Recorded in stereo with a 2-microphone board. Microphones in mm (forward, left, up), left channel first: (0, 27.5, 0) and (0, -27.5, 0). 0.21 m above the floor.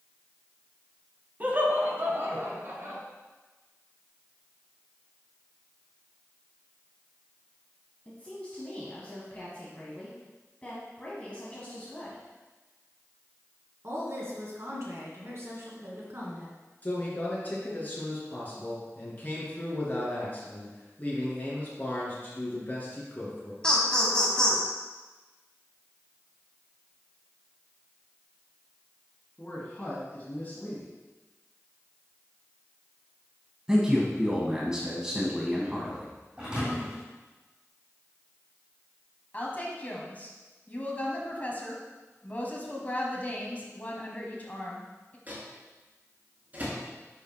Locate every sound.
1.4 s laughter: 30° right (ahead or behind), 1.1 m; by 3.0 s 45° right (ahead or behind), 1.8 m
8.1 s a woman speaking: 25° left (ahead or behind), 1.4 m
13.8 s a woman speaking: 55° right (ahead or behind), 1.9 m
16.8 s a man speaking: 30° left (ahead or behind), 2.5 m
23.6 s laughter: 15° left (ahead or behind), 1.3 m
29.4 s a man speaking: 30° left (ahead or behind), 1.7 m
33.7 s a man speaking: 10° right (ahead or behind), 1.7 m
36.4 s a thud: 15° right (ahead or behind), 2.5 m
39.3 s a woman speaking: 30° left (ahead or behind), 1.2 m
45.3 s a microwave: 30° right (ahead or behind), 2 m